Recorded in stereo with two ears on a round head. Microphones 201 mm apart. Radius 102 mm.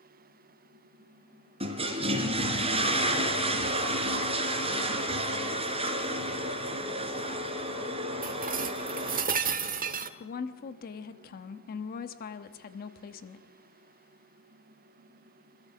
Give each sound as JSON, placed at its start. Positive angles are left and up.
{"t": 1.6, "sound": "a toilet flushing", "side_deg": -25, "distance_m": 1.8}
{"t": 8.2, "sound": "dishes clattering", "side_deg": -40, "distance_m": 1.2}
{"t": 10.2, "sound": "a woman speaking", "side_deg": 40, "distance_m": 1.0}